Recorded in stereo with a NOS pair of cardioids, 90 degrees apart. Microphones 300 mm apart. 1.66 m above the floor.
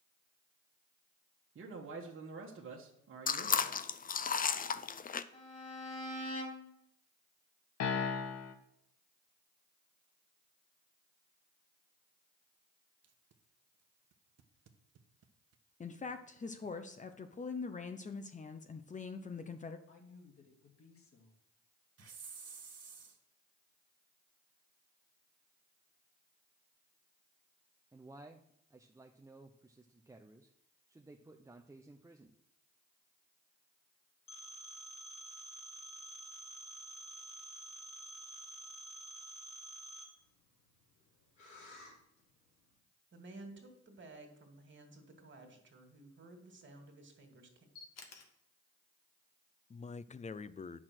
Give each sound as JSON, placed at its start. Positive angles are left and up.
{"t": 1.6, "sound": "a man speaking", "azimuth_deg": -40, "distance_m": 1.6}
{"t": 3.3, "sound": "chewing", "azimuth_deg": 30, "distance_m": 0.5}
{"t": 5.3, "sound": "a violin", "azimuth_deg": 25, "distance_m": 2.5}
{"t": 7.8, "sound": "a piano", "azimuth_deg": 60, "distance_m": 1.2}
{"t": 13.0, "sound": "tape being pulled", "azimuth_deg": -55, "distance_m": 1.1}
{"t": 15.8, "sound": "a woman speaking", "azimuth_deg": 25, "distance_m": 0.7}
{"t": 19.9, "sound": "a woman speaking", "azimuth_deg": 45, "distance_m": 2.5}
{"t": 22.0, "sound": "a hiss", "azimuth_deg": -50, "distance_m": 2.5}
{"t": 27.9, "sound": "a man speaking", "azimuth_deg": -10, "distance_m": 0.7}
{"t": 34.3, "sound": "a phone ringing", "azimuth_deg": 65, "distance_m": 3.5}
{"t": 40.2, "sound": "breathing", "azimuth_deg": 70, "distance_m": 4.0}
{"t": 43.1, "sound": "a woman speaking", "azimuth_deg": -40, "distance_m": 2.5}
{"t": 47.8, "sound": "a camera shutter", "azimuth_deg": 55, "distance_m": 1.7}
{"t": 49.7, "sound": "a man speaking", "azimuth_deg": 25, "distance_m": 0.5}